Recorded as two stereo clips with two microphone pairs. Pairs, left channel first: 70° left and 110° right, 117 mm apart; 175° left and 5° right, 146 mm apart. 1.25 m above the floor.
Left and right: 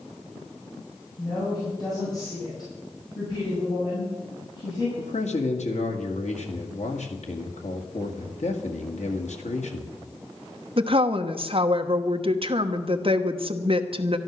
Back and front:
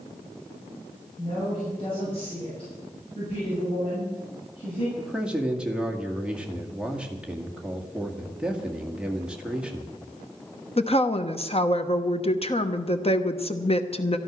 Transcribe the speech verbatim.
No, he doesn't see it, repeated the woman. Do you think the president's inauguration at Washington would call forth a deafening demonstration? The colonists, however, were determined that they would submit to no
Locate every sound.
1.2 s a woman speaking: 125° left, 6 m
5.0 s a man speaking: 75° left, 1.9 m
10.8 s a woman speaking: 145° right, 1.0 m